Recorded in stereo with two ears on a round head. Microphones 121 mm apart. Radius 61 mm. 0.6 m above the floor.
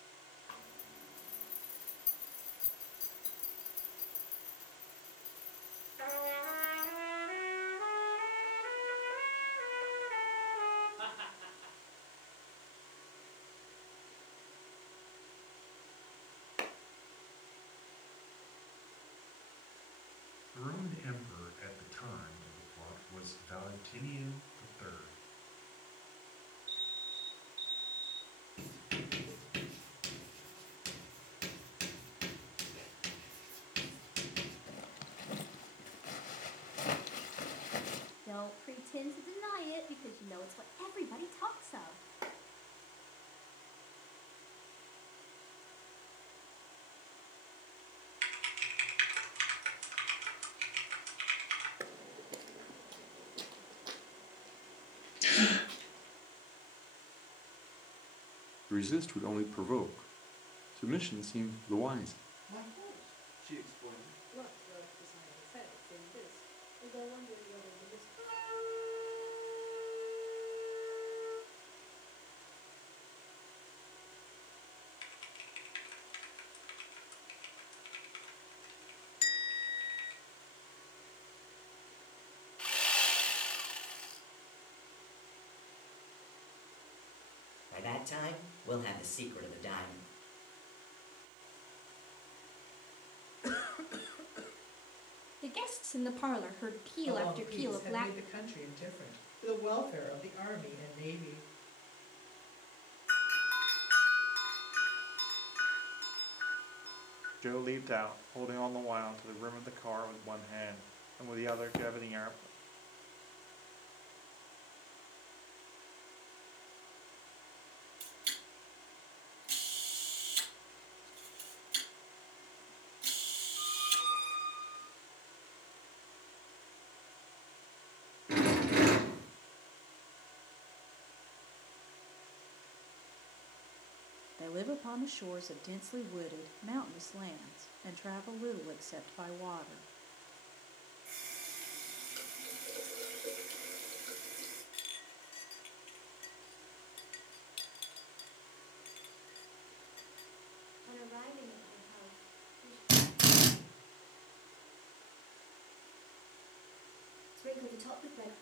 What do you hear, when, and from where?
0.5 s a zipper: 55° left (ahead or behind), 1.2 m
6.0 s a trumpet: 70° right (ahead or behind), 5.5 m
11.0 s laughter: 40° right (ahead or behind), 5.5 m
16.6 s a clap: 55° right (ahead or behind), 1.3 m
20.5 s a man speaking: 10° left (ahead or behind), 4 m
26.7 s an alarm: 75° right (ahead or behind), 5 m
28.6 s writing: 75° right (ahead or behind), 4.5 m
34.7 s a zipper: 60° left (ahead or behind), 0.6 m
38.3 s a woman speaking: 20° left (ahead or behind), 0.9 m
42.2 s a clap: 30° right (ahead or behind), 1.7 m
48.2 s typing on a keyboard: 60° right (ahead or behind), 2.5 m
51.8 s footsteps: 20° right (ahead or behind), 0.6 m; by 56.1 s 30° right (ahead or behind), 3.5 m
55.2 s a gasp: 50° left (ahead or behind), 1.9 m
58.7 s a man speaking: 5° left (ahead or behind), 0.8 m
62.5 s a man speaking: 75° right (ahead or behind), 3.5 m
64.3 s a woman speaking: 5° left (ahead or behind), 1.8 m
68.2 s a flute: 40° right (ahead or behind), 1.8 m
75.0 s typing on a keyboard: 35° left (ahead or behind), 1.5 m
79.2 s a bell: 50° left (ahead or behind), 1.2 m
82.6 s sawing: 10° left (ahead or behind), 0.9 m
87.7 s a man speaking: 60° left (ahead or behind), 2.5 m
93.4 s a cough: 20° left (ahead or behind), 1.3 m
95.4 s a woman speaking: 5° left (ahead or behind), 1.1 m
97.0 s a woman speaking: 65° left (ahead or behind), 3 m
103.1 s a doorbell: 15° left (ahead or behind), 1.5 m
107.4 s a man speaking: 25° right (ahead or behind), 0.7 m
111.5 s a crack: 75° left (ahead or behind), 0.9 m
118.0 s a camera shutter: 70° right (ahead or behind), 6 m
123.6 s a squeak: 50° right (ahead or behind), 5 m
128.3 s a rattle: 70° right (ahead or behind), 3.5 m
134.4 s a woman speaking: 25° right (ahead or behind), 0.6 m
141.1 s a running tap: 80° right, 2 m
144.7 s a clink: 40° left (ahead or behind), 0.7 m
150.8 s a woman speaking: 65° right (ahead or behind), 2.5 m
152.9 s a drill: 35° right (ahead or behind), 1.6 m
157.4 s a woman speaking: 60° right (ahead or behind), 5.5 m